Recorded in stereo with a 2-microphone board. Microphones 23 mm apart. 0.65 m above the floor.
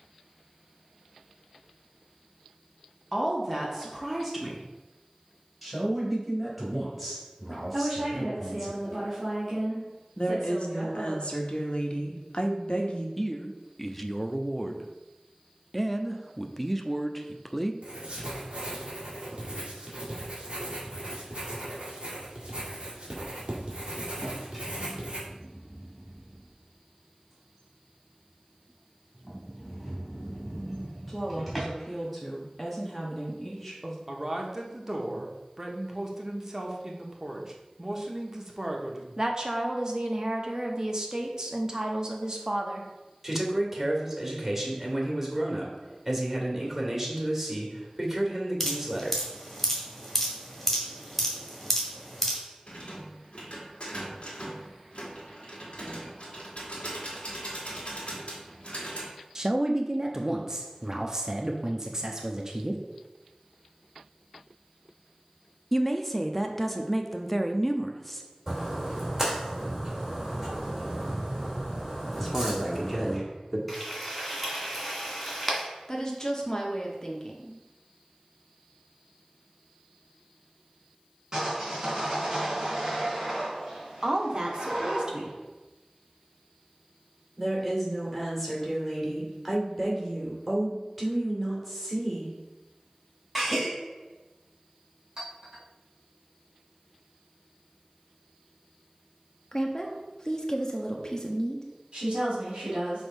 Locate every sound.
3.1 s a woman speaking: 5° left (ahead or behind), 1.3 m
5.6 s a man speaking: 5° right (ahead or behind), 3 m
7.7 s a woman speaking: 10° right (ahead or behind), 2.5 m
10.2 s a woman speaking: 55° left (ahead or behind), 1.2 m
13.2 s a man speaking: 5° left (ahead or behind), 0.6 m
17.8 s writing: 55° right (ahead or behind), 2.0 m
24.2 s a drawer: 5° right (ahead or behind), 2.5 m
31.1 s a woman speaking: 5° left (ahead or behind), 1.0 m
34.1 s a man speaking: 20° right (ahead or behind), 1.1 m
39.2 s a woman speaking: 30° right (ahead or behind), 0.9 m
43.2 s a man speaking: 10° right (ahead or behind), 1.9 m
48.6 s dripping: 5° left (ahead or behind), 2 m
52.7 s a rattle: 60° left (ahead or behind), 1.7 m
59.4 s a man speaking: 20° right (ahead or behind), 0.6 m
65.7 s a woman speaking: 10° left (ahead or behind), 0.6 m
68.5 s a splash: 20° right (ahead or behind), 2.5 m
72.2 s a man speaking: 10° left (ahead or behind), 1.7 m
73.7 s frying: 5° right (ahead or behind), 2 m
75.9 s a woman speaking: 30° left (ahead or behind), 1.2 m
81.3 s sawing: 30° right (ahead or behind), 3 m
84.0 s a woman speaking: 40° right (ahead or behind), 1.4 m
87.4 s a woman speaking: 5° right (ahead or behind), 2.5 m
93.3 s a gasp: 5° right (ahead or behind), 1.9 m
95.2 s a clink: 35° right (ahead or behind), 3.5 m
99.5 s a woman speaking: 30° left (ahead or behind), 0.8 m
101.9 s a woman speaking: 50° right (ahead or behind), 3 m